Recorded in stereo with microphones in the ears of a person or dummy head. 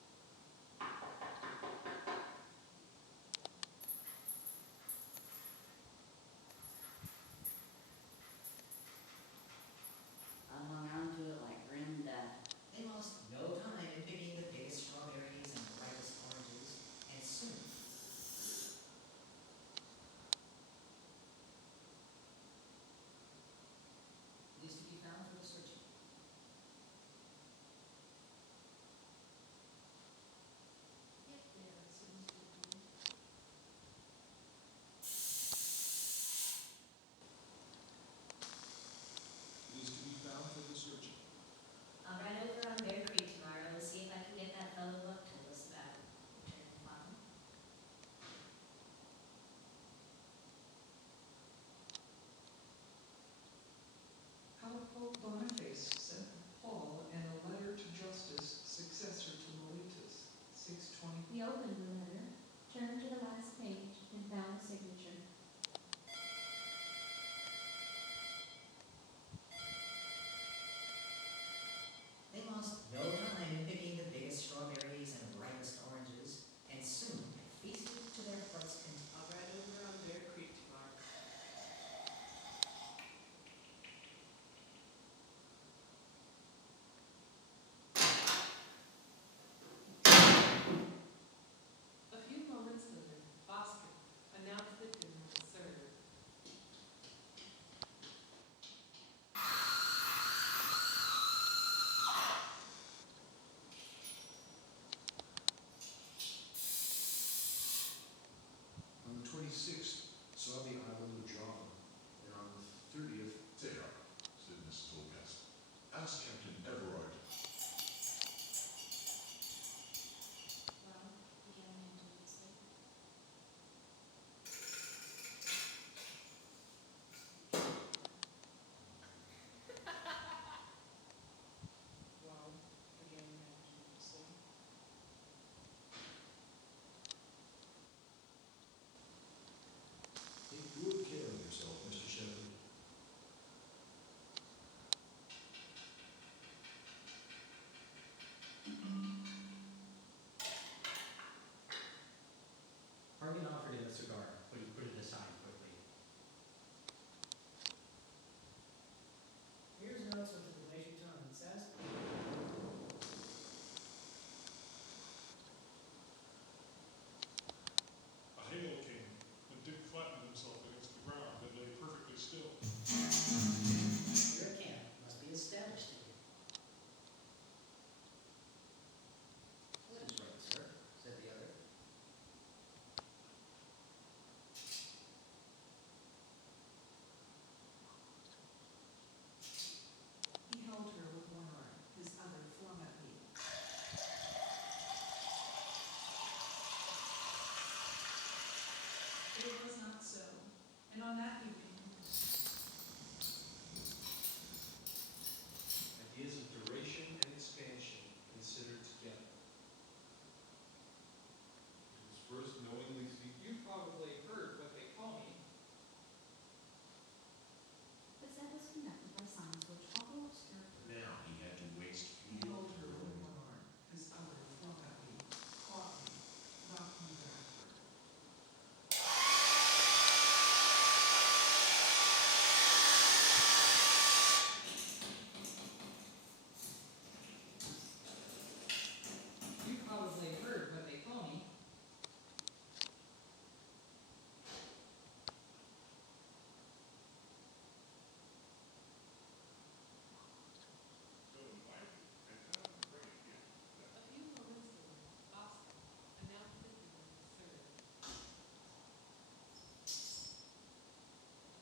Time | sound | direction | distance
0.8 | knocking | 40° right (ahead or behind) | 1.1 m
3.8 | a rattle | 15° right (ahead or behind) | 1.6 m
10.5 | a man speaking | 40° left (ahead or behind) | 0.7 m
12.7 | a man speaking | 35° left (ahead or behind) | 1.1 m
17.6 | a zipper | 25° left (ahead or behind) | 0.7 m
24.5 | a man speaking | 75° right (ahead or behind) | 1.5 m
31.3 | a woman speaking | 35° right (ahead or behind) | 1.2 m
35.0 | a hiss | 40° right (ahead or behind) | 2.0 m
39.7 | a man speaking | 20° left (ahead or behind) | 0.5 m
42.0 | a woman speaking | 15° right (ahead or behind) | 1.9 m
48.2 | a gunshot | 5° left (ahead or behind) | 1.3 m
54.6 | a woman speaking | 10° right (ahead or behind) | 1.6 m
61.3 | a woman speaking | 15° right (ahead or behind) | 0.6 m
66.1 | a ringtone | 15° right (ahead or behind) | 0.6 m
72.3 | a man speaking | 5° right (ahead or behind) | 1.3 m
79.1 | a woman speaking | 35° left (ahead or behind) | 1.4 m
81.0 | a running tap | 55° right (ahead or behind) | 1.0 m
83.0 | a crack | 30° left (ahead or behind) | 0.6 m
88.0 | a door slam | 65° right (ahead or behind) | 0.5 m
92.1 | a woman speaking | 30° left (ahead or behind) | 1.2 m
96.5 | running footsteps | 5° right (ahead or behind) | 1.1 m
99.3 | a scream | 30° left (ahead or behind) | 0.7 m
103.7 | keys jangling | 70° right (ahead or behind) | 1.1 m
106.5 | a hiss | 35° left (ahead or behind) | 1.2 m
109.0 | a man speaking | 15° left (ahead or behind) | 0.6 m
113.6 | a man speaking | 35° left (ahead or behind) | 1.7 m
117.2 | cutlery clinking | 75° right (ahead or behind) | 1.6 m
120.8 | a woman speaking | 65° right (ahead or behind) | 1.3 m
124.5 | a thud | 40° left (ahead or behind) | 0.5 m
128.7 | laughter | centre (ahead or behind) | 0.5 m
132.2 | a woman speaking | 15° left (ahead or behind) | 1.2 m
135.9 | a gunshot | 10° right (ahead or behind) | 1.9 m
140.5 | a man speaking | 20° left (ahead or behind) | 0.7 m
145.3 | ticking | 25° right (ahead or behind) | 0.9 m
148.7 | a ringtone | 40° right (ahead or behind) | 0.6 m
150.4 | crushing | 65° right (ahead or behind) | 1.6 m
153.2 | a man speaking | 85° right | 0.5 m
159.8 | a man speaking | centre (ahead or behind) | 1.9 m
161.7 | an explosion | 15° right (ahead or behind) | 0.9 m
168.4 | a man speaking | 20° left (ahead or behind) | 0.6 m
172.6 | a guitar | centre (ahead or behind) | 1.7 m
174.3 | a man speaking | 45° right (ahead or behind) | 0.8 m
179.9 | a man speaking | 25° right (ahead or behind) | 0.5 m
184.5 | a camera shutter | 25° left (ahead or behind) | 1.8 m
190.5 | a woman speaking | 35° right (ahead or behind) | 0.9 m
193.3 | a running tap | 80° left | 0.5 m
199.3 | a woman speaking | 65° right (ahead or behind) | 1.3 m
202.0 | cutlery clinking | 70° left (ahead or behind) | 0.9 m
205.9 | a man speaking | 15° left (ahead or behind) | 1.8 m
211.9 | a man speaking | 15° left (ahead or behind) | 1.0 m
213.4 | a woman speaking | 30° right (ahead or behind) | 1.1 m
218.2 | a woman speaking | 15° right (ahead or behind) | 1.6 m
220.7 | a man speaking | 40° left (ahead or behind) | 0.7 m
222.3 | a woman speaking | 5° left (ahead or behind) | 2.0 m
228.9 | a hair dryer | 80° right | 0.6 m
234.5 | writing | 40° left (ahead or behind) | 1.9 m
239.6 | a woman speaking | 85° right | 0.7 m
244.4 | a pop | 40° left (ahead or behind) | 1.2 m
251.3 | a man speaking | 75° right (ahead or behind) | 1.6 m
253.9 | a woman speaking | 35° right (ahead or behind) | 0.5 m
258.0 | keys jangling | 40° left (ahead or behind) | 1.0 m